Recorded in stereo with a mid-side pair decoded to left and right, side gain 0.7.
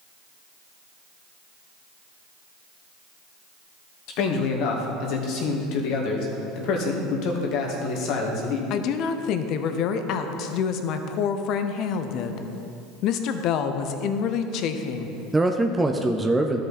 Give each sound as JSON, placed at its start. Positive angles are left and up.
{"t": 4.1, "sound": "a man speaking", "azimuth_deg": 60, "distance_m": 1.8}
{"t": 8.7, "sound": "a woman speaking", "azimuth_deg": 55, "distance_m": 0.8}
{"t": 15.3, "sound": "a man speaking", "azimuth_deg": -10, "distance_m": 0.6}